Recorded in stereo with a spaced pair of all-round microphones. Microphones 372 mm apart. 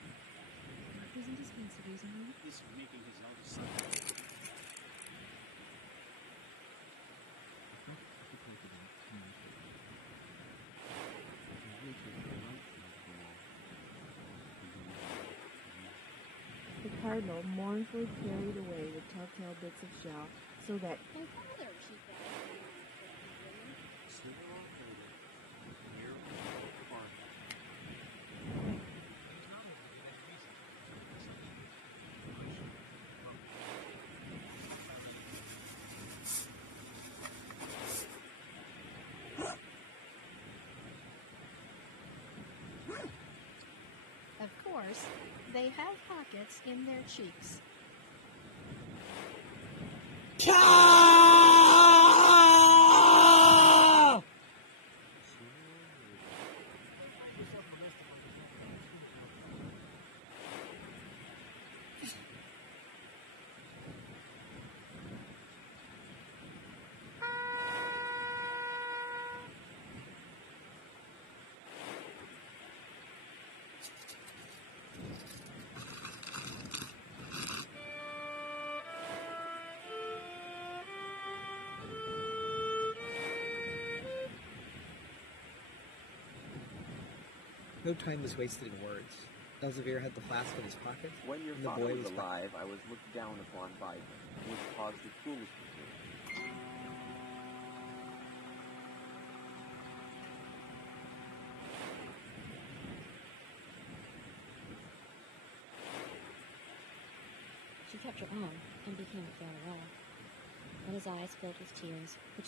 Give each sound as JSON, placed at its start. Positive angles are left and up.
{"t": 0.9, "sound": "a woman speaking", "side_deg": -40}
{"t": 2.4, "sound": "a man speaking", "side_deg": -55}
{"t": 3.8, "sound": "crushing", "side_deg": 50}
{"t": 7.7, "sound": "a man speaking", "side_deg": 55}
{"t": 11.6, "sound": "a man speaking", "side_deg": 15}
{"t": 16.8, "sound": "a woman speaking", "side_deg": -5}
{"t": 21.1, "sound": "a woman speaking", "side_deg": 20}
{"t": 24.1, "sound": "a man speaking", "side_deg": -75}
{"t": 27.5, "sound": "a finger snap", "side_deg": -80}
{"t": 29.2, "sound": "a man speaking", "side_deg": 60}
{"t": 34.5, "sound": "writing", "side_deg": -50}
{"t": 39.0, "sound": "a zipper", "side_deg": 5}
{"t": 44.4, "sound": "a woman speaking", "side_deg": 60}
{"t": 50.4, "sound": "a scream", "side_deg": 15}
{"t": 55.2, "sound": "a man speaking", "side_deg": 15}
{"t": 56.9, "sound": "a man speaking", "side_deg": 85}
{"t": 61.7, "sound": "a sneeze", "side_deg": -70}
{"t": 67.2, "sound": "a trumpet", "side_deg": -10}
{"t": 73.8, "sound": "cutlery clinking", "side_deg": -80}
{"t": 75.8, "sound": "crumpling", "side_deg": 40}
{"t": 77.8, "sound": "a violin", "side_deg": 5}
{"t": 84.4, "sound": "an explosion", "side_deg": 30}
{"t": 87.8, "sound": "a man speaking", "side_deg": 30}
{"t": 91.2, "sound": "a man speaking", "side_deg": 10}
{"t": 96.3, "sound": "a microwave", "side_deg": 60}
{"t": 107.9, "sound": "a woman speaking", "side_deg": -15}